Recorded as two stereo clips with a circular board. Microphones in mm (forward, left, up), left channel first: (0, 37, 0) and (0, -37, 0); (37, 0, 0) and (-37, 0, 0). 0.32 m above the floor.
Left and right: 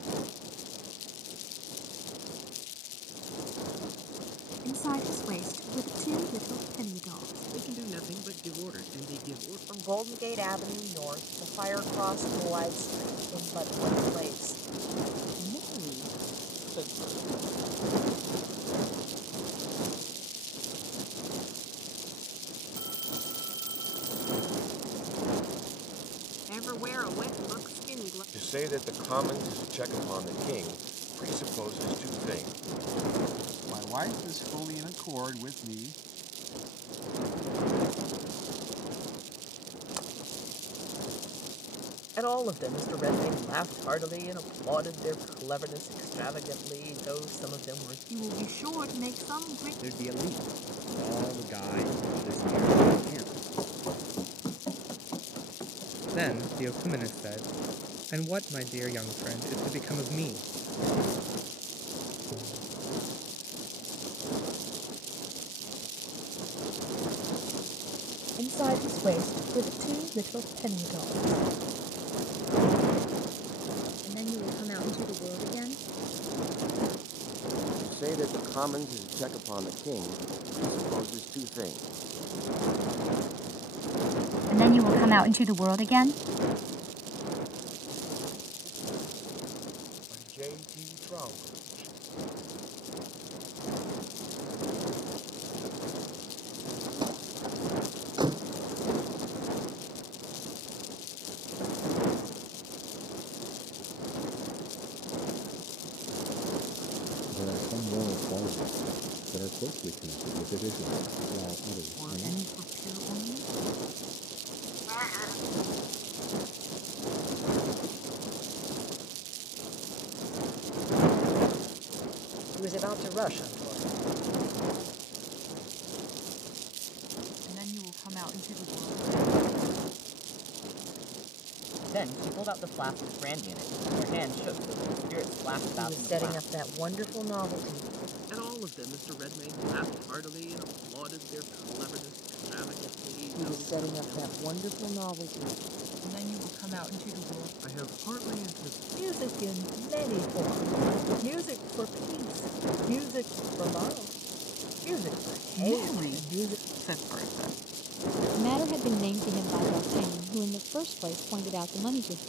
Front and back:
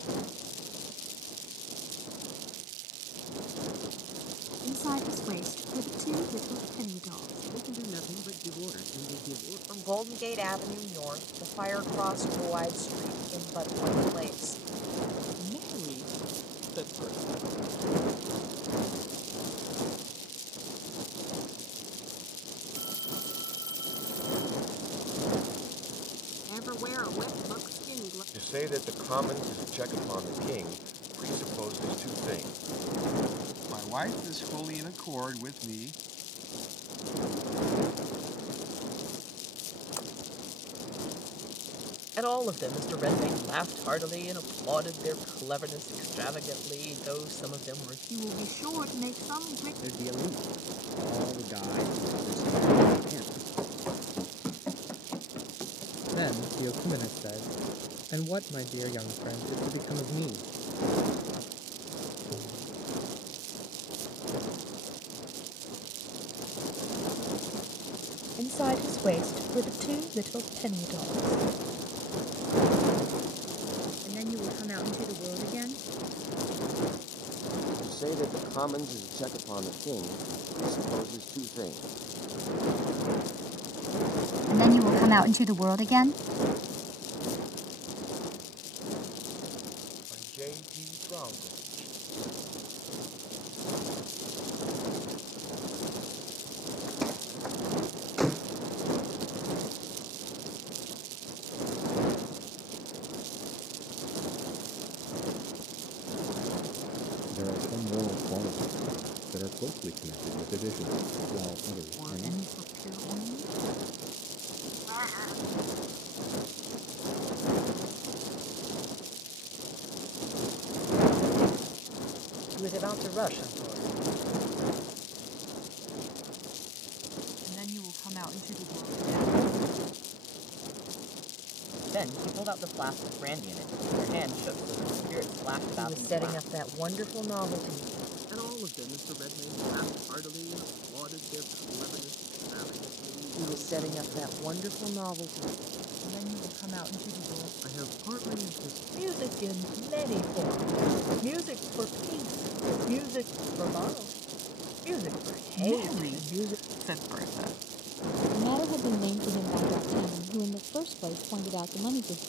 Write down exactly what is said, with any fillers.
Inside his waist were the two little penny dolls. They can do nothing but give orders, and they give orders. From Golden Gate Avenue north, the fire crossed a wide street in but one place. Molly, said Bert. Ever wear a wet buckskin glove? To say that the Commons is a check upon the king presupposes two things. My wife is fully in accord with me. At all of them, Mister Redmayne laughed heartily and applauded their cleverness extravagantly, though some of them were... You will be sure to make some great... There'd be a leap. All the guys this year and Then the Ocumenist said, "And what, my dear young friend, is to become of me?" Inside his waist were the two little penny dolls. And then you will come out into the world again? To say that the Commons is a check upon the king presupposes two things. And then you will come out into the world again? By J T Trowbridge. There are some moral qualities that are closely connected with division, while others are not. Any for pure only? He was about to rush on Tor. And then you will come out into the world again. Then he pulled out the flask with brandy in it. Her hand shook so that the spirit splashed about in the flask. He was setting up that wonderful novelty. At all of them, Mister Redmayne laughed heartily and applauded their cleverness extravagantly. He was setting up that wonderful novelty. And then you will come out into the world. I have partly anticipated. Music in many forms. Music for peace. Music for love. Music for hate. Mary, music, said Bertha. The matter had been named to him by D'Artagnan, who in the first place pointed out the money to him.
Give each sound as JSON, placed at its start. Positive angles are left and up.
{"t": 4.6, "sound": "a woman speaking", "azimuth_deg": 140}
{"t": 7.5, "sound": "a man speaking", "azimuth_deg": -20}
{"t": 9.7, "sound": "a woman speaking", "azimuth_deg": -90}
{"t": 15.4, "sound": "a woman speaking", "azimuth_deg": 75}
{"t": 22.8, "sound": "a phone ringing", "azimuth_deg": -135}
{"t": 26.5, "sound": "a woman speaking", "azimuth_deg": 30}
{"t": 28.3, "sound": "a man speaking", "azimuth_deg": -150}
{"t": 33.7, "sound": "a man speaking", "azimuth_deg": -95}
{"t": 40.0, "sound": "a splash", "azimuth_deg": -15}
{"t": 42.2, "sound": "a woman speaking", "azimuth_deg": 85}
{"t": 48.1, "sound": "a woman speaking", "azimuth_deg": -135}
{"t": 49.8, "sound": "a man speaking", "azimuth_deg": 145}
{"t": 53.6, "sound": "running footsteps", "azimuth_deg": 120}
{"t": 56.1, "sound": "a man speaking", "azimuth_deg": 0}
{"t": 62.3, "sound": "tapping", "azimuth_deg": -140}
{"t": 68.4, "sound": "a woman speaking", "azimuth_deg": -85}
{"t": 74.0, "sound": "a woman speaking", "azimuth_deg": 125}
{"t": 77.8, "sound": "a man speaking", "azimuth_deg": -25}
{"t": 84.5, "sound": "a woman speaking", "azimuth_deg": -140}
{"t": 90.1, "sound": "a man speaking", "azimuth_deg": -65}
{"t": 96.9, "sound": "a door slam", "azimuth_deg": -90}
{"t": 107.3, "sound": "a man speaking", "azimuth_deg": 120}
{"t": 112.0, "sound": "a woman speaking", "azimuth_deg": 45}
{"t": 114.9, "sound": "a cat meowing", "azimuth_deg": 145}
{"t": 122.6, "sound": "a man speaking", "azimuth_deg": -25}
{"t": 127.5, "sound": "a woman speaking", "azimuth_deg": -50}
{"t": 131.9, "sound": "a man speaking", "azimuth_deg": 135}
{"t": 135.8, "sound": "a woman speaking", "azimuth_deg": 40}
{"t": 138.3, "sound": "a woman speaking", "azimuth_deg": -165}
{"t": 143.4, "sound": "a woman speaking", "azimuth_deg": 90}
{"t": 146.0, "sound": "a woman speaking", "azimuth_deg": -10}
{"t": 147.6, "sound": "a man speaking", "azimuth_deg": 150}
{"t": 148.9, "sound": "a woman speaking", "azimuth_deg": 120}
{"t": 155.6, "sound": "a woman speaking", "azimuth_deg": 130}
{"t": 158.3, "sound": "a woman speaking", "azimuth_deg": 0}